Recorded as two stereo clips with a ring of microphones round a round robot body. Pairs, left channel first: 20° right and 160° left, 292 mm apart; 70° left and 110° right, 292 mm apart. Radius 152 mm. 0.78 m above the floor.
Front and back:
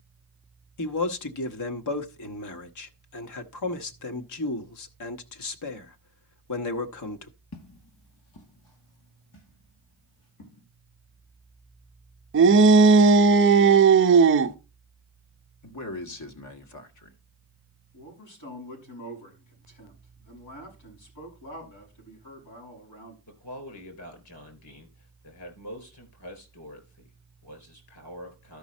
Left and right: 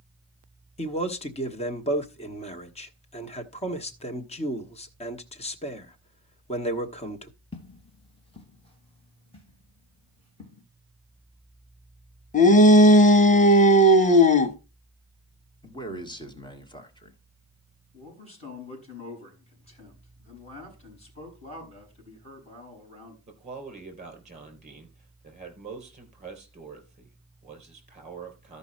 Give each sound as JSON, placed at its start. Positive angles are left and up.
{"t": 0.8, "sound": "a man speaking", "azimuth_deg": 0, "distance_m": 1.3}
{"t": 7.5, "sound": "footsteps", "azimuth_deg": 0, "distance_m": 1.2}
{"t": 12.3, "sound": "a shout", "azimuth_deg": 125, "distance_m": 0.9}
{"t": 15.6, "sound": "a man speaking", "azimuth_deg": -5, "distance_m": 1.8}
{"t": 17.9, "sound": "a man speaking", "azimuth_deg": 0, "distance_m": 6.0}
{"t": 23.3, "sound": "a man speaking", "azimuth_deg": -45, "distance_m": 4.0}